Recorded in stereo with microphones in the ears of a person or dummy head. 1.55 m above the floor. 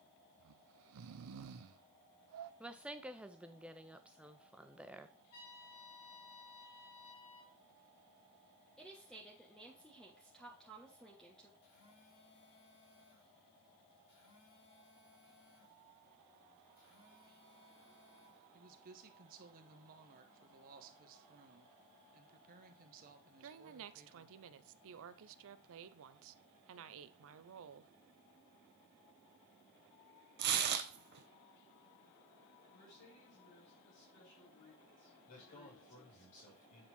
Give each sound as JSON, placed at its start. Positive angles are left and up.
{"t": 0.4, "sound": "snoring", "side_deg": -70, "distance_m": 0.6}
{"t": 2.6, "sound": "a woman speaking", "side_deg": 0, "distance_m": 0.7}
{"t": 5.3, "sound": "a trumpet", "side_deg": 75, "distance_m": 5.0}
{"t": 8.8, "sound": "a woman speaking", "side_deg": 0, "distance_m": 1.4}
{"t": 11.6, "sound": "a phone buzzing", "side_deg": 75, "distance_m": 5.0}
{"t": 18.5, "sound": "a woman speaking", "side_deg": -50, "distance_m": 1.3}
{"t": 23.4, "sound": "a woman speaking", "side_deg": -75, "distance_m": 0.6}
{"t": 30.4, "sound": "tearing paper", "side_deg": -45, "distance_m": 0.6}
{"t": 32.7, "sound": "a woman speaking", "side_deg": 85, "distance_m": 5.5}
{"t": 35.3, "sound": "a man speaking", "side_deg": 45, "distance_m": 3.0}